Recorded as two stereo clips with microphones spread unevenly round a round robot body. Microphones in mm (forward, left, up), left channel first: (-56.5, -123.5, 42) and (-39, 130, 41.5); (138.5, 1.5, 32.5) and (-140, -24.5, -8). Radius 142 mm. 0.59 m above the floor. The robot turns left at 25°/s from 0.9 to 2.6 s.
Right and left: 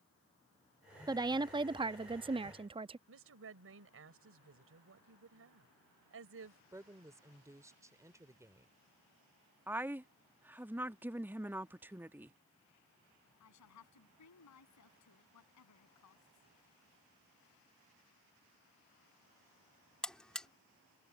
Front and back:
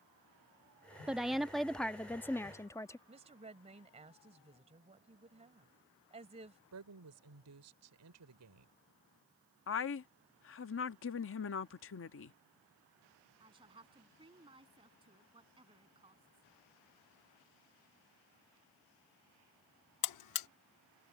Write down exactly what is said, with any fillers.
So Diana played the part of a good Samaritan towards her. Mister Redmayne asked his visitor what he would have, as if Bergman was induced to enter the game. I have not given him an opportunity. I shall have to bring myself to it, whatever it costs.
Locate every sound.
1.1 s a woman speaking: 130° left; by 3.0 s 90° left
3.1 s a woman speaking: 115° left
6.7 s a woman speaking: 165° left
9.7 s a woman speaking: 10° left
13.4 s a woman speaking: 100° right
20.0 s a buzzer: 5° right